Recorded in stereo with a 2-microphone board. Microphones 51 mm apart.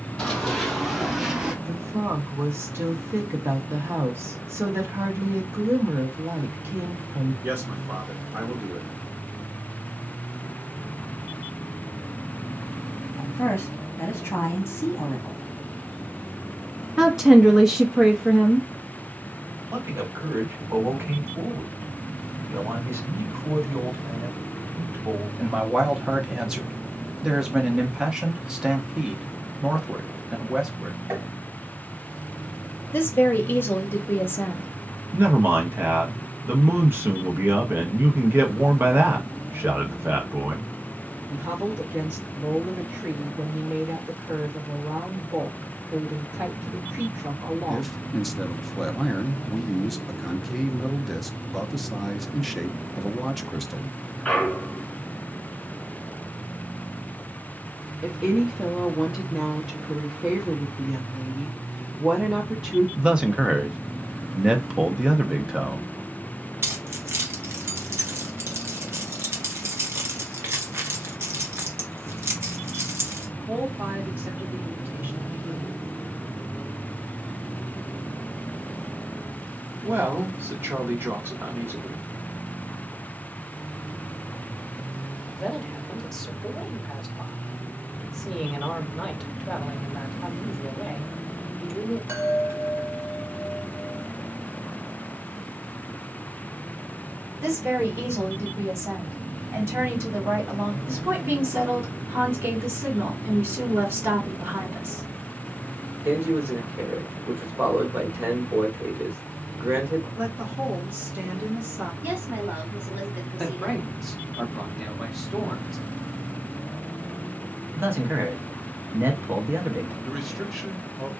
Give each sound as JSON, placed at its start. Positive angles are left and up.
{"t": 0.2, "sound": "running footsteps", "side_deg": 10, "distance_m": 1.2}
{"t": 1.6, "sound": "a woman speaking", "side_deg": -55, "distance_m": 0.9}
{"t": 7.4, "sound": "a man speaking", "side_deg": -45, "distance_m": 1.5}
{"t": 13.2, "sound": "a woman speaking", "side_deg": 45, "distance_m": 0.8}
{"t": 17.0, "sound": "a woman speaking", "side_deg": -10, "distance_m": 0.5}
{"t": 19.7, "sound": "a man speaking", "side_deg": -60, "distance_m": 1.6}
{"t": 25.4, "sound": "a man speaking", "side_deg": -10, "distance_m": 0.7}
{"t": 31.1, "sound": "tapping", "side_deg": -55, "distance_m": 1.4}
{"t": 32.9, "sound": "a woman speaking", "side_deg": 45, "distance_m": 0.7}
{"t": 35.1, "sound": "a man speaking", "side_deg": -45, "distance_m": 0.9}
{"t": 41.3, "sound": "a woman speaking", "side_deg": -35, "distance_m": 1.2}
{"t": 47.7, "sound": "a man speaking", "side_deg": 0, "distance_m": 0.5}
{"t": 54.2, "sound": "a clunk", "side_deg": 15, "distance_m": 1.0}
{"t": 58.0, "sound": "a woman speaking", "side_deg": -10, "distance_m": 0.7}
{"t": 63.0, "sound": "a man speaking", "side_deg": -20, "distance_m": 0.5}
{"t": 66.6, "sound": "keys jangling", "side_deg": -55, "distance_m": 0.9}
{"t": 73.4, "sound": "a woman speaking", "side_deg": -35, "distance_m": 1.3}
{"t": 79.8, "sound": "a woman speaking", "side_deg": -50, "distance_m": 1.3}
{"t": 85.3, "sound": "a man speaking", "side_deg": 5, "distance_m": 1.1}
{"t": 92.1, "sound": "a chime", "side_deg": -60, "distance_m": 1.1}
{"t": 97.4, "sound": "a woman speaking", "side_deg": -50, "distance_m": 1.7}
{"t": 100.9, "sound": "a woman speaking", "side_deg": -55, "distance_m": 1.7}
{"t": 106.0, "sound": "a man speaking", "side_deg": -40, "distance_m": 1.3}
{"t": 110.2, "sound": "a woman speaking", "side_deg": -40, "distance_m": 1.4}
{"t": 112.0, "sound": "a woman speaking", "side_deg": -50, "distance_m": 1.3}
{"t": 113.4, "sound": "a man speaking", "side_deg": 5, "distance_m": 0.9}
{"t": 117.7, "sound": "a man speaking", "side_deg": -45, "distance_m": 0.9}
{"t": 120.0, "sound": "a man speaking", "side_deg": -5, "distance_m": 1.1}